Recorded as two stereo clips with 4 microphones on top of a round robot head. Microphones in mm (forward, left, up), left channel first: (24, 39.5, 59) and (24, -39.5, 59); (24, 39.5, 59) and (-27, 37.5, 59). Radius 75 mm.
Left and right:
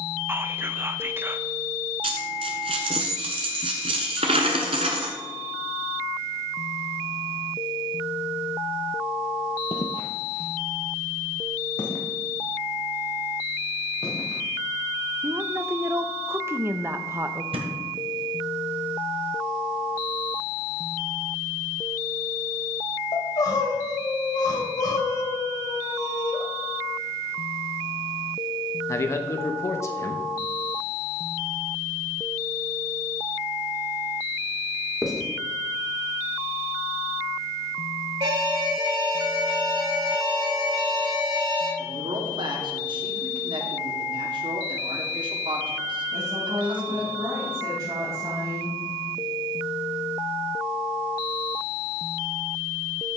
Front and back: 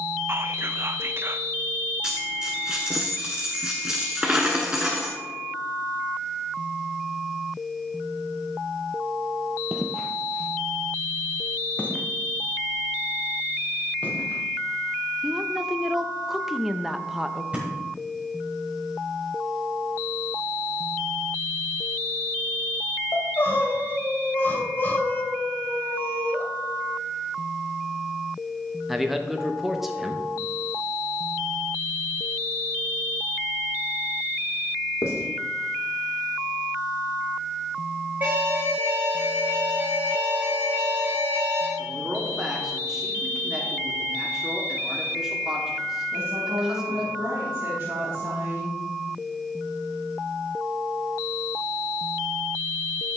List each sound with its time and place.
0.3 s whispering: 150° right, 0.6 m
2.0 s a dropped coin: 95° right, 1.0 m
9.7 s footsteps: 120° left, 0.9 m; by 14.4 s 55° left, 5 m
15.2 s a woman speaking: 100° right, 0.6 m
17.5 s a thud: 105° right, 1.5 m
23.1 s crying: 50° left, 2.5 m
28.9 s a man speaking: 100° left, 1.1 m
35.0 s writing: 5° right, 3 m
38.2 s an alarm: 120° right, 4 m
41.8 s a man speaking: 100° right, 2 m
46.1 s a woman speaking: 135° right, 4 m